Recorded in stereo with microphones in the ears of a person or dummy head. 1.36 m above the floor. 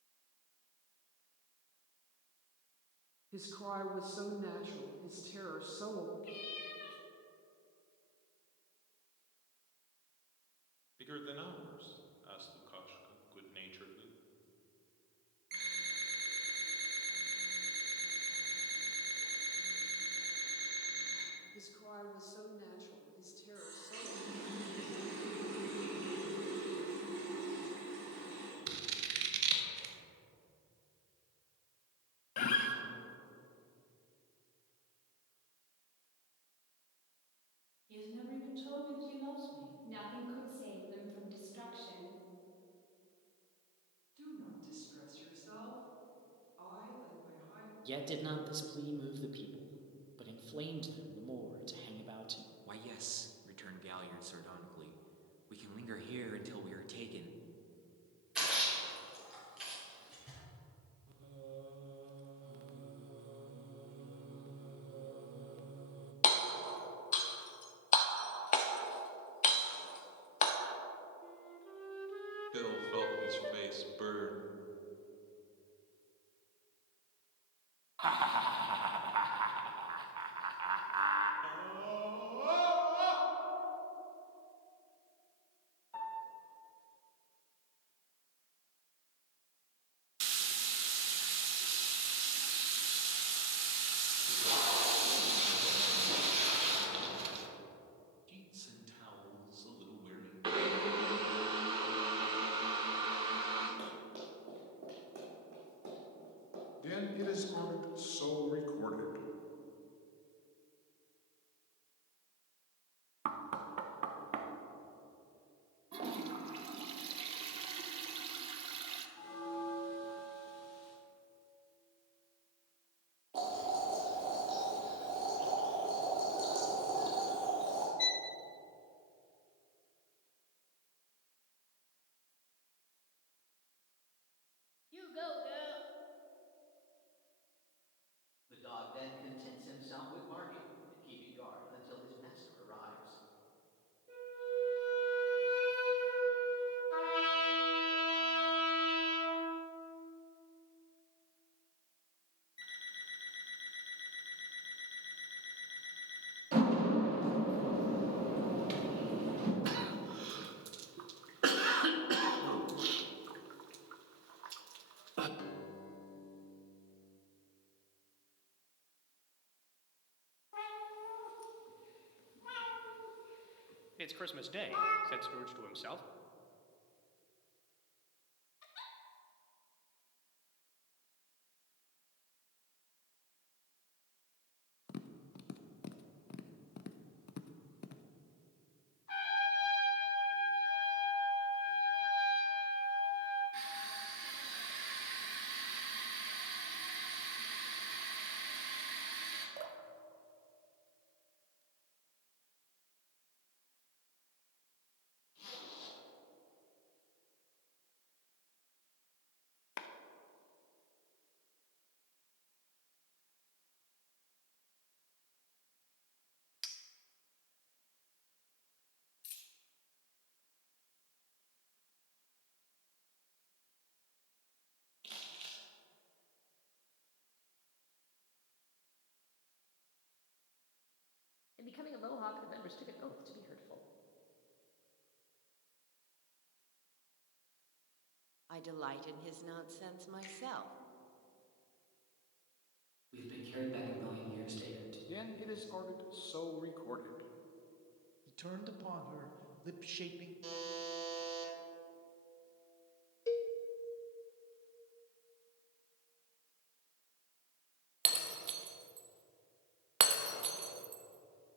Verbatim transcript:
His cry was so natural, his terror so... Bigger than ours? Asked Lukashka good-naturedly. His cry was so natural, his terror so... He has never even told me that he loves me. Nothing could save them from destruction. Do not distress yourself. I, like my high... Yet did not this plea move the people, but inflamed them the more to hang about him. Why yes, returned Galliard sardonically. We can linger here until we are taken. Hill felt his face burn. Sheets and towels, a little weary. Then it is honored, so recorded. You go, girl. The dog then contents himself with barking, keeping guard until his master arrives. It's Christmas Day, said Scrooge to himself. In becoming a Mohawk, the members took an oath to be hurtful. I delight in his nonsense myself. We've been carried back a million years, David. Then it is ordered, so recorded. He turned upon her, lip-shaping.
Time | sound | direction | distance
3.3 | a woman speaking | 10° right (ahead or behind) | 0.6 m
6.2 | a cat meowing | 50° left (ahead or behind) | 1.2 m
11.0 | a man speaking | 10° right (ahead or behind) | 1.1 m
15.5 | an alarm clock | 60° right (ahead or behind) | 2.5 m
21.5 | a woman speaking | 20° left (ahead or behind) | 1.7 m
23.6 | a running tap | 70° right (ahead or behind) | 1.9 m
28.7 | scissors | 60° right (ahead or behind) | 0.9 m
32.4 | a guitar | 45° left (ahead or behind) | 0.6 m
37.9 | a woman speaking | 45° right (ahead or behind) | 3.5 m
39.8 | a woman speaking | 55° right (ahead or behind) | 2.5 m
44.2 | a woman speaking | 75° right (ahead or behind) | 3.5 m
47.9 | a man speaking | 25° right (ahead or behind) | 1.0 m
52.7 | a man speaking | 55° right (ahead or behind) | 0.6 m
58.4 | a splash | 5° right (ahead or behind) | 3 m
61.1 | singing | 55° right (ahead or behind) | 0.6 m
66.2 | hammering | 40° left (ahead or behind) | 1.0 m
71.2 | a flute | 5° left (ahead or behind) | 0.6 m
72.5 | a man speaking | 75° right (ahead or behind) | 1.1 m
78.0 | laughter | 20° right (ahead or behind) | 0.9 m
81.4 | a scream | 45° right (ahead or behind) | 1.3 m
85.9 | a piano | 10° left (ahead or behind) | 3.5 m
90.2 | frying | 65° right (ahead or behind) | 0.6 m
94.2 | tape being pulled | 35° right (ahead or behind) | 1.0 m
98.3 | a man speaking | 40° right (ahead or behind) | 2 m
100.4 | a blender | 20° right (ahead or behind) | 1.0 m
103.8 | running footsteps | 30° right (ahead or behind) | 2.5 m
106.8 | a man speaking | 75° left (ahead or behind) | 1.2 m
113.2 | knocking | 35° right (ahead or behind) | 0.5 m
115.9 | a toilet flushing | 30° right (ahead or behind) | 0.7 m
119.2 | a bell | 20° left (ahead or behind) | 2.5 m
123.3 | boiling | 25° right (ahead or behind) | 1.1 m
128.0 | a violin | 50° left (ahead or behind) | 0.7 m
134.9 | a child speaking | 5° left (ahead or behind) | 1.4 m
138.5 | a man speaking | 10° left (ahead or behind) | 2.5 m
144.1 | a flute | 25° right (ahead or behind) | 3.5 m
146.9 | a trumpet | 80° left | 3.5 m
152.6 | an alarm clock | 25° left (ahead or behind) | 1.4 m
156.5 | a door slam | 45° right (ahead or behind) | 1.9 m
159.6 | a cough | 80° right | 0.7 m
165.4 | a guitar | 80° left | 0.7 m
170.5 | a cat meowing | 65° left (ahead or behind) | 1.3 m
174.0 | a man speaking | centre (ahead or behind) | 0.7 m
178.6 | a giggle | 75° left (ahead or behind) | 1.0 m
184.9 | tapping | 55° left (ahead or behind) | 0.5 m
189.1 | a trumpet | 60° left (ahead or behind) | 2.5 m
193.5 | crushing | 55° right (ahead or behind) | 1.1 m
199.6 | dripping | 40° right (ahead or behind) | 0.7 m
205.3 | a zipper | 55° left (ahead or behind) | 3 m
209.8 | a clap | 50° left (ahead or behind) | 0.7 m
216.6 | a clink | centre (ahead or behind) | 0.6 m
219.2 | a dropped coin | 45° left (ahead or behind) | 1.0 m
225.0 | crumpling | 30° right (ahead or behind) | 1.1 m
231.6 | a woman speaking | 55° left (ahead or behind) | 0.5 m
238.5 | a woman speaking | 70° right (ahead or behind) | 0.5 m
240.2 | a finger snap | 80° left | 3 m
243.1 | a man speaking | 90° right | 3 m
245.1 | a man speaking | 20° left (ahead or behind) | 0.6 m
248.3 | a man speaking | 35° right (ahead or behind) | 0.5 m
250.4 | a buzzer | 35° right (ahead or behind) | 2.5 m
253.3 | a cowbell | 15° left (ahead or behind) | 0.5 m
258.1 | breaking glass | 35° right (ahead or behind) | 0.8 m